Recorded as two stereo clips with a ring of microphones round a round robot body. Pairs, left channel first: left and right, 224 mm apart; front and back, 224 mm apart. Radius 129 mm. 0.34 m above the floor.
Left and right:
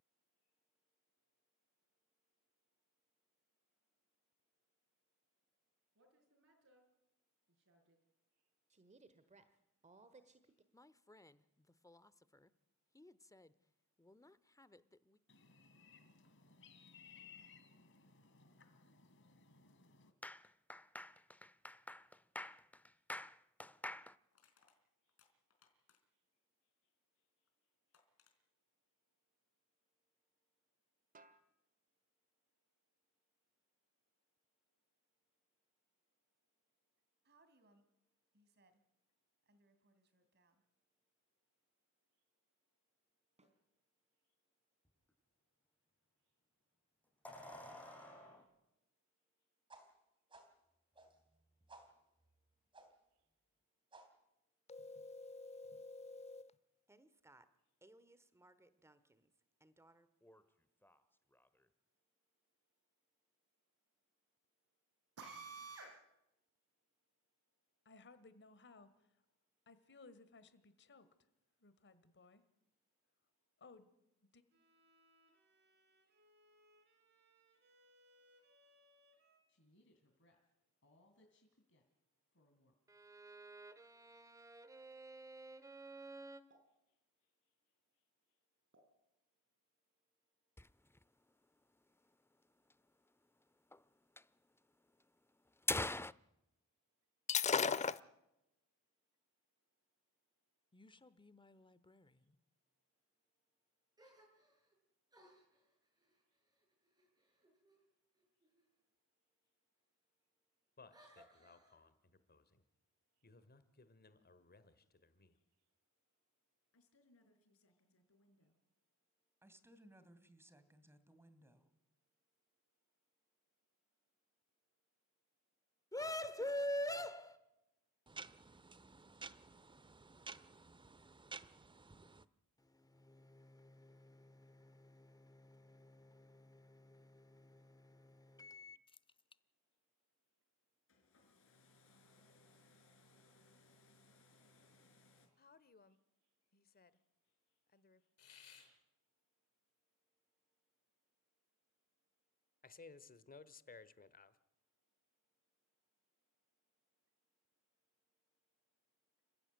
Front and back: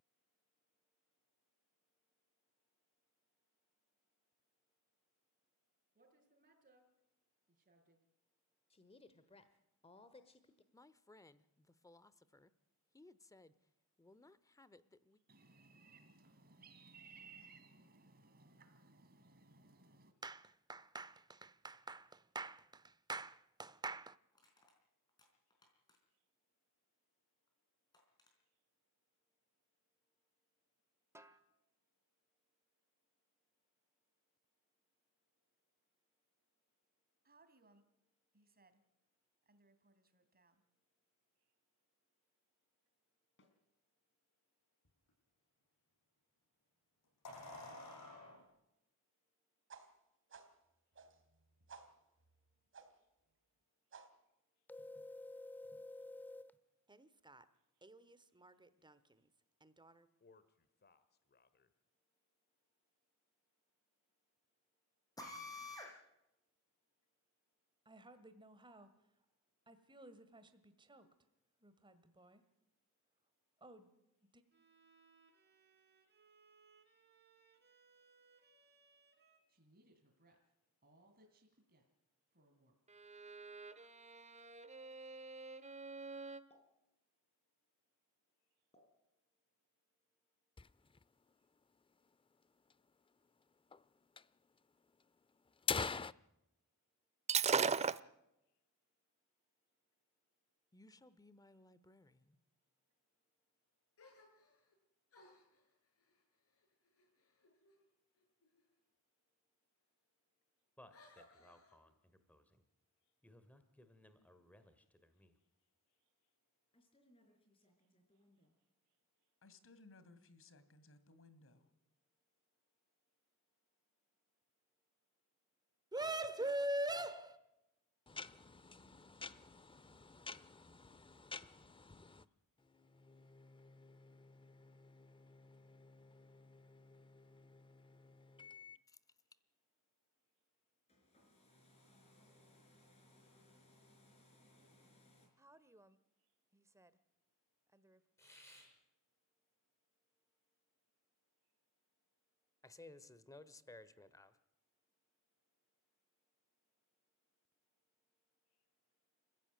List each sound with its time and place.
6.0 s a woman speaking: 125° right, 5.5 m
8.7 s a woman speaking: 50° right, 1.5 m
10.7 s a man speaking: 45° left, 0.8 m
15.3 s a bird: 130° left, 1.9 m
20.2 s a clap: 160° left, 0.6 m
24.3 s crushing: 75° left, 4 m
31.1 s a snare drum: 110° right, 1.8 m
37.2 s a woman speaking: 135° right, 3 m
43.4 s a snare drum: 30° right, 4.5 m
44.9 s a squeak: 5° left, 8.5 m
49.7 s a whoosh: 160° right, 3.5 m
54.7 s a phone ringing: 75° left, 0.9 m
56.9 s a woman speaking: 150° right, 1.4 m
60.2 s a man speaking: 15° left, 1.4 m
65.2 s a drill: 75° right, 7 m
67.8 s a woman speaking: 115° left, 1.6 m
74.5 s a violin: 140° right, 4 m
79.5 s a woman speaking: 130° left, 3 m
82.9 s a violin: 155° right, 1.1 m
86.5 s a pop: 60° right, 5 m
90.6 s a door slam: 25° left, 0.5 m
97.3 s breaking glass: 135° left, 0.6 m
100.7 s a woman speaking: 55° left, 0.9 m
104.0 s a gasp: 15° right, 8 m
110.8 s a man speaking: 80° left, 1.7 m
116.7 s a woman speaking: 70° left, 5 m
119.4 s a woman speaking: 10° right, 2.5 m
125.9 s a scream: 140° left, 1.4 m
128.1 s ticking: 45° right, 0.8 m
132.6 s a microwave: 35° left, 0.8 m
138.9 s keys jangling: 55° left, 0.6 m
140.9 s a hair dryer: 65° left, 4.5 m
145.4 s a woman speaking: 110° left, 1.1 m
148.2 s a hiss: 80° left, 7 m
152.6 s a man speaking: 70° left, 1.2 m